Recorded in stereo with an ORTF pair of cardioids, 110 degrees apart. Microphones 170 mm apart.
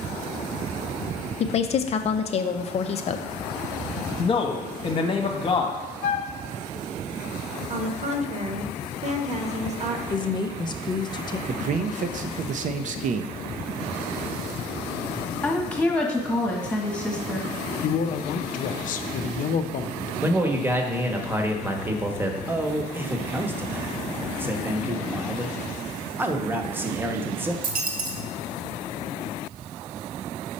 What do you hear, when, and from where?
1.4 s a woman speaking: 40° left, 0.6 m
4.2 s a man speaking: 30° left, 1.2 m
6.0 s a flute: 60° left, 0.6 m
7.7 s a woman speaking: 45° right, 1.1 m
10.1 s a woman speaking: 25° left, 0.6 m
11.5 s a man speaking: 50° right, 0.6 m
15.4 s a woman speaking: 10° left, 1.6 m
17.8 s a man speaking: 55° left, 0.7 m
20.2 s a man speaking: 15° right, 1.1 m
22.5 s a man speaking: 15° right, 1.0 m
27.6 s a dropped coin: 65° right, 1.3 m